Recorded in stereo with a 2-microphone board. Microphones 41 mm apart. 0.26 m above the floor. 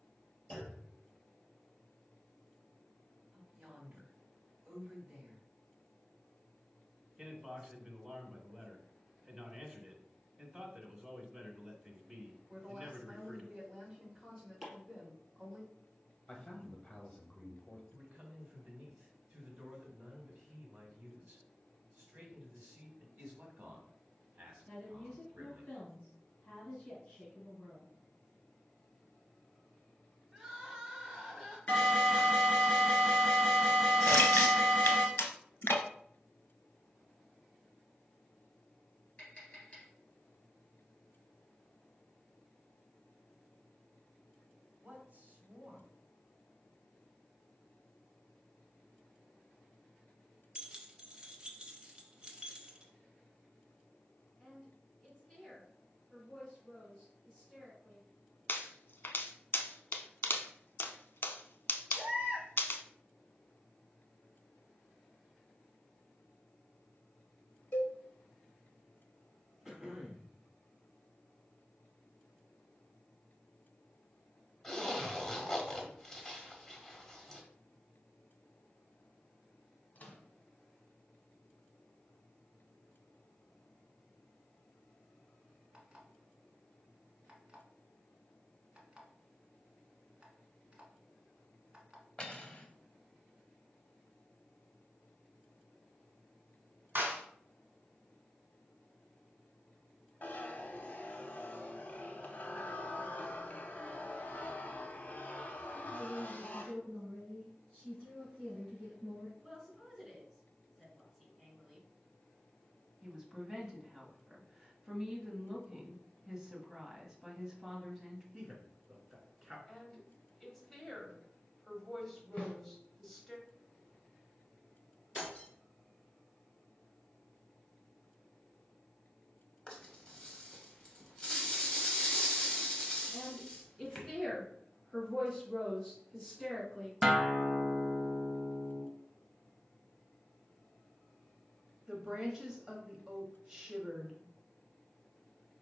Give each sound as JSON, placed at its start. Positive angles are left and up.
{"t": 0.5, "sound": "a clunk", "side_deg": 25, "distance_m": 2.5}
{"t": 3.3, "sound": "a woman speaking", "side_deg": -40, "distance_m": 1.7}
{"t": 7.2, "sound": "a man speaking", "side_deg": -25, "distance_m": 1.3}
{"t": 12.5, "sound": "a woman speaking", "side_deg": -25, "distance_m": 1.9}
{"t": 14.6, "sound": "chopping", "side_deg": -5, "distance_m": 2.5}
{"t": 16.3, "sound": "a man speaking", "side_deg": 25, "distance_m": 1.1}
{"t": 17.9, "sound": "a man speaking", "side_deg": -45, "distance_m": 1.8}
{"t": 23.2, "sound": "a man speaking", "side_deg": -50, "distance_m": 1.3}
{"t": 24.7, "sound": "a woman speaking", "side_deg": 30, "distance_m": 3.0}
{"t": 30.3, "sound": "crying", "side_deg": -5, "distance_m": 1.2}
{"t": 31.7, "sound": "an alarm", "side_deg": 40, "distance_m": 2.5}
{"t": 34.1, "sound": "crushing", "side_deg": 85, "distance_m": 0.8}
{"t": 39.2, "sound": "tapping", "side_deg": 30, "distance_m": 3.0}
{"t": 44.8, "sound": "a man speaking", "side_deg": -45, "distance_m": 1.7}
{"t": 50.5, "sound": "keys jangling", "side_deg": -20, "distance_m": 0.8}
{"t": 54.4, "sound": "a woman speaking", "side_deg": 20, "distance_m": 3.0}
{"t": 58.5, "sound": "a pop", "side_deg": 70, "distance_m": 0.5}
{"t": 61.9, "sound": "a baby crying", "side_deg": -30, "distance_m": 1.7}
{"t": 67.7, "sound": "a cowbell", "side_deg": 70, "distance_m": 0.8}
{"t": 69.7, "sound": "throat clearing", "side_deg": -5, "distance_m": 1.4}
{"t": 74.6, "sound": "a zipper", "side_deg": 10, "distance_m": 1.4}
{"t": 80.0, "sound": "a microwave", "side_deg": 45, "distance_m": 1.2}
{"t": 85.7, "sound": "an alarm clock", "side_deg": -20, "distance_m": 1.2}
{"t": 92.2, "sound": "cutlery clinking", "side_deg": 25, "distance_m": 0.7}
{"t": 97.0, "sound": "a clap", "side_deg": -60, "distance_m": 1.6}
{"t": 100.2, "sound": "a zipper", "side_deg": 50, "distance_m": 0.7}
{"t": 105.7, "sound": "a woman speaking", "side_deg": 15, "distance_m": 3.0}
{"t": 109.4, "sound": "a woman speaking", "side_deg": 0, "distance_m": 2.5}
{"t": 113.0, "sound": "a woman speaking", "side_deg": -10, "distance_m": 1.4}
{"t": 118.3, "sound": "a man speaking", "side_deg": -5, "distance_m": 2.5}
{"t": 119.7, "sound": "a woman speaking", "side_deg": 10, "distance_m": 1.3}
{"t": 122.4, "sound": "a snare drum", "side_deg": 35, "distance_m": 2.0}
{"t": 125.2, "sound": "breaking glass", "side_deg": 30, "distance_m": 2.0}
{"t": 129.7, "sound": "a rattle", "side_deg": 25, "distance_m": 1.3}
{"t": 133.1, "sound": "a woman speaking", "side_deg": 5, "distance_m": 2.5}
{"t": 137.0, "sound": "a guitar", "side_deg": -5, "distance_m": 0.8}
{"t": 141.9, "sound": "a woman speaking", "side_deg": -15, "distance_m": 0.9}